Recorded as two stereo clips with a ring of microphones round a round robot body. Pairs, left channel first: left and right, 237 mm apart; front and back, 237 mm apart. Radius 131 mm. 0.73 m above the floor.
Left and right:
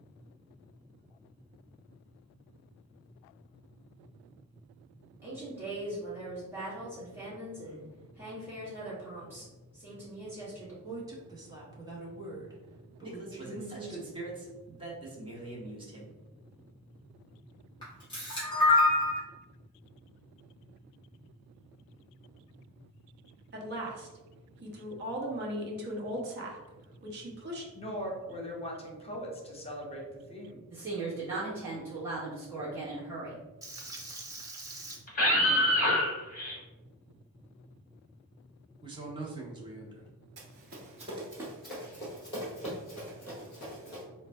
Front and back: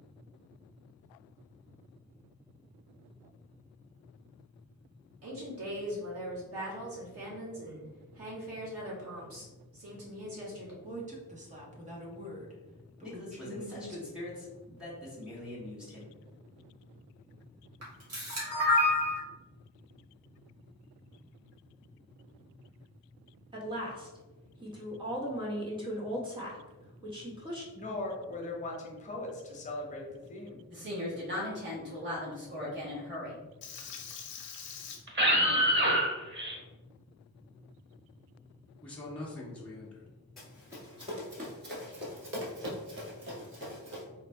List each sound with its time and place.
5.2 s a woman speaking: 170° right, 1.5 m
10.8 s a woman speaking: 150° right, 0.9 m
13.0 s a man speaking: 100° right, 1.0 m
17.8 s a camera shutter: 165° left, 1.9 m
23.5 s a woman speaking: 115° right, 0.8 m
27.8 s a woman speaking: 40° left, 0.8 m
30.7 s a woman speaking: 170° right, 1.0 m
33.6 s frying: 20° right, 0.6 m
35.1 s a scream: 145° left, 1.2 m
38.8 s a man speaking: 75° right, 0.8 m
40.4 s running footsteps: 90° right, 0.8 m; by 44.0 s 145° left, 1.8 m